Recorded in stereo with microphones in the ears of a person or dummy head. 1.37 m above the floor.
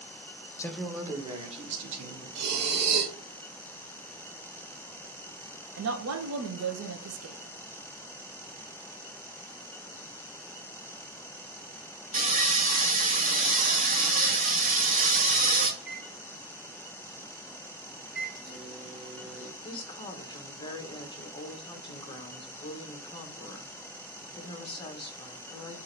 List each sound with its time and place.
0.6 s a man speaking: 20° left (ahead or behind), 0.8 m; by 2.2 s 45° right (ahead or behind), 2.5 m
2.4 s breathing: 55° right (ahead or behind), 1.7 m
5.8 s a woman speaking: 85° right, 0.9 m
12.1 s sawing: 40° right (ahead or behind), 1.5 m
15.8 s a microwave: 5° right (ahead or behind), 0.9 m
19.6 s a woman speaking: 30° left (ahead or behind), 1.0 m